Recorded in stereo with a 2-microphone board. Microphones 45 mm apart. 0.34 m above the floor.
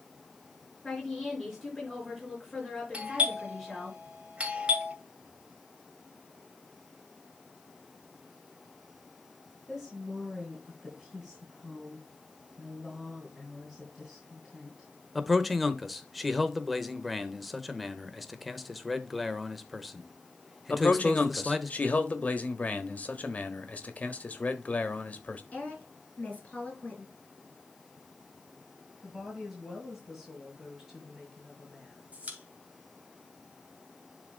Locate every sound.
0.8 s a woman speaking: centre (ahead or behind), 5.5 m
2.9 s a doorbell: 30° right (ahead or behind), 2 m
9.7 s a woman speaking: 5° right (ahead or behind), 3 m
15.2 s a man speaking: centre (ahead or behind), 0.8 m
20.7 s a man speaking: 35° left (ahead or behind), 1.2 m
25.5 s a woman speaking: 35° left (ahead or behind), 4 m
29.0 s a woman speaking: 5° right (ahead or behind), 5 m
32.1 s a pop: 35° right (ahead or behind), 2 m